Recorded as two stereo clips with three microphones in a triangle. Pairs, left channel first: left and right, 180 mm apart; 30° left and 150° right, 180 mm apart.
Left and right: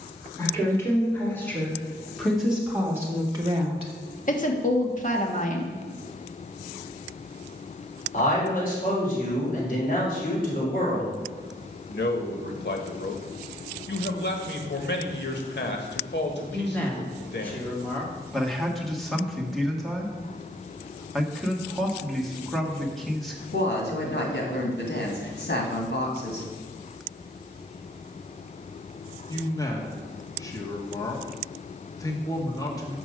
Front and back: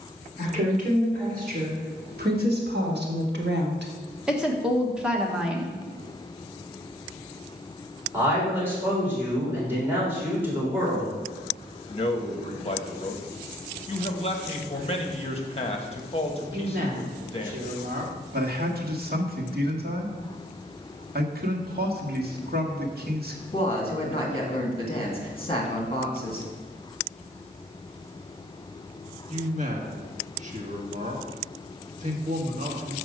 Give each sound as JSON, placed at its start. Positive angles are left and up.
{"t": 0.4, "sound": "a woman speaking", "azimuth_deg": 165, "distance_m": 3.5}
{"t": 4.3, "sound": "a woman speaking", "azimuth_deg": 125, "distance_m": 1.3}
{"t": 8.1, "sound": "a man speaking", "azimuth_deg": 130, "distance_m": 3.5}
{"t": 11.9, "sound": "a man speaking", "azimuth_deg": 85, "distance_m": 1.3}
{"t": 16.5, "sound": "a man speaking", "azimuth_deg": 170, "distance_m": 2.5}
{"t": 18.3, "sound": "a man speaking", "azimuth_deg": 180, "distance_m": 1.5}
{"t": 23.5, "sound": "a woman speaking", "azimuth_deg": 85, "distance_m": 2.0}
{"t": 29.3, "sound": "a man speaking", "azimuth_deg": 160, "distance_m": 1.7}